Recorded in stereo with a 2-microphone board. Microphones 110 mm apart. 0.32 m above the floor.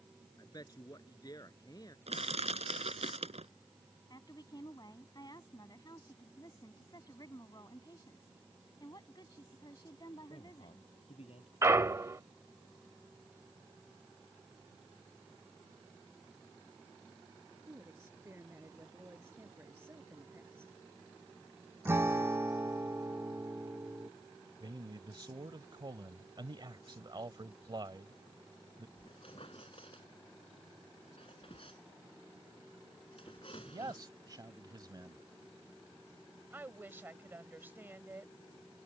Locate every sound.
0.4 s a man speaking: 35° left (ahead or behind)
2.1 s crushing: 75° right (ahead or behind)
4.1 s a woman speaking: 40° left (ahead or behind)
10.3 s a man speaking: 65° left (ahead or behind)
11.6 s a clunk: 25° right (ahead or behind)
17.7 s a woman speaking: 25° right (ahead or behind)
21.9 s a guitar: 25° right (ahead or behind)
24.6 s a man speaking: 45° right (ahead or behind)
29.0 s a squeak: 60° left (ahead or behind)
33.7 s a man speaking: 40° right (ahead or behind)
36.5 s a woman speaking: 20° right (ahead or behind)